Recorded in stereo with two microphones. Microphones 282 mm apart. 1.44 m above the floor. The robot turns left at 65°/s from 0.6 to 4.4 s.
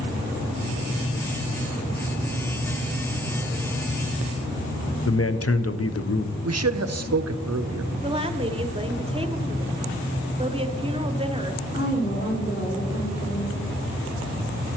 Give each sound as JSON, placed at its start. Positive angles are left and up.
{"t": 5.0, "sound": "a man speaking", "side_deg": 55, "distance_m": 0.6}
{"t": 6.4, "sound": "a man speaking", "side_deg": -65, "distance_m": 0.5}
{"t": 8.0, "sound": "a woman speaking", "side_deg": -20, "distance_m": 0.8}
{"t": 11.7, "sound": "a woman speaking", "side_deg": 40, "distance_m": 3.5}